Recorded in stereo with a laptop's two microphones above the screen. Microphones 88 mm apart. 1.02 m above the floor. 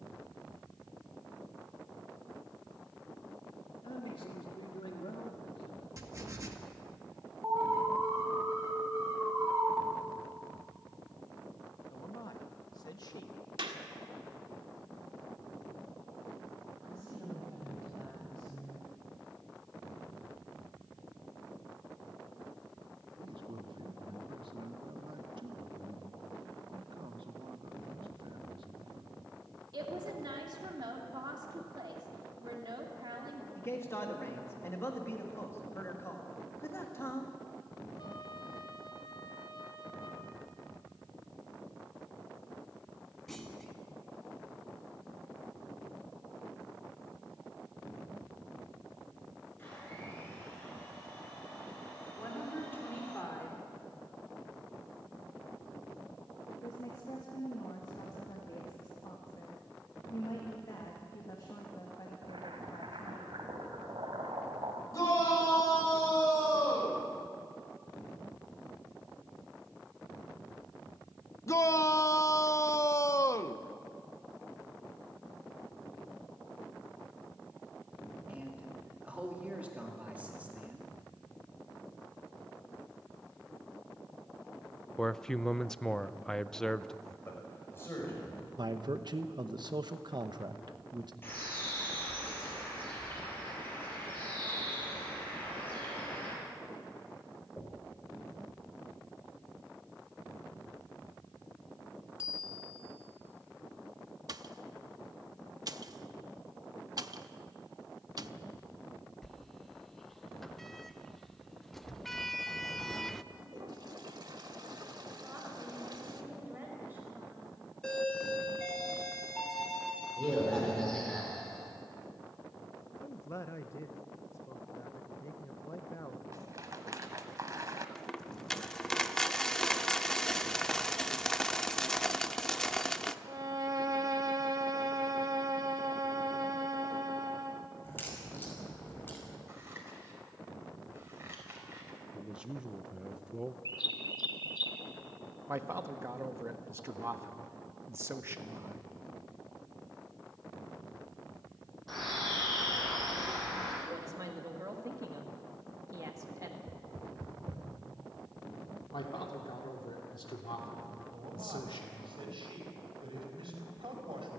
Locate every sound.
3.8 s a man speaking: 80° left, 1.5 m
6.0 s writing: 40° right (ahead or behind), 1.9 m
7.4 s an alarm: 35° right (ahead or behind), 5 m
11.9 s a man speaking: 50° left (ahead or behind), 1.0 m
13.6 s a clap: 75° right (ahead or behind), 1.9 m
16.8 s a woman speaking: 25° right (ahead or behind), 5 m
23.2 s a man speaking: 70° right (ahead or behind), 1.4 m
29.7 s a woman speaking: 60° right (ahead or behind), 2.5 m
33.5 s a man speaking: 30° left (ahead or behind), 1.9 m
38.0 s a trumpet: 60° left (ahead or behind), 3 m
43.3 s a clunk: 5° left (ahead or behind), 1.8 m
49.6 s a blender: 20° left (ahead or behind), 8 m
52.2 s a woman speaking: 25° left (ahead or behind), 3 m
56.6 s a woman speaking: 50° left (ahead or behind), 1.8 m
62.2 s boiling: 80° right, 2.5 m
64.9 s a shout: 40° left (ahead or behind), 5.5 m
71.5 s a shout: 35° left (ahead or behind), 0.7 m
78.3 s a man speaking: 20° right (ahead or behind), 2 m
85.0 s a man speaking: 10° left (ahead or behind), 0.5 m
87.2 s a man speaking: 30° left (ahead or behind), 5.5 m
88.6 s a man speaking: 55° right (ahead or behind), 0.9 m
91.2 s a bird: 25° left (ahead or behind), 7.5 m
97.6 s knocking: 5° left (ahead or behind), 3.5 m
102.2 s a bicycle bell: 85° right, 2 m
104.3 s a pop: 50° right (ahead or behind), 0.6 m
109.2 s a sliding door: 5° left (ahead or behind), 0.5 m
113.3 s a toilet flushing: 55° right (ahead or behind), 1.4 m
115.2 s a woman speaking: 25° right (ahead or behind), 5 m
117.8 s a doorbell: 10° left (ahead or behind), 3.5 m
123.0 s a man speaking: 35° left (ahead or behind), 0.8 m
126.3 s a rattle: 45° right (ahead or behind), 1.1 m
128.0 s a dropped coin: 5° left (ahead or behind), 0.6 m
133.2 s a violin: 50° right (ahead or behind), 1.9 m
137.8 s a crack: 25° left (ahead or behind), 5.5 m
139.5 s scissors: 25° right (ahead or behind), 5 m
142.1 s a man speaking: 10° right (ahead or behind), 0.7 m
143.7 s a bird: 60° left (ahead or behind), 1.7 m
145.5 s a man speaking: 30° right (ahead or behind), 1.3 m
151.9 s a bird: centre (ahead or behind), 6.5 m
153.8 s a woman speaking: 40° right (ahead or behind), 1.7 m
156.7 s knocking: 70° right (ahead or behind), 2.5 m
158.9 s a man speaking: 80° left, 2.5 m
161.1 s a man speaking: 85° right, 4.5 m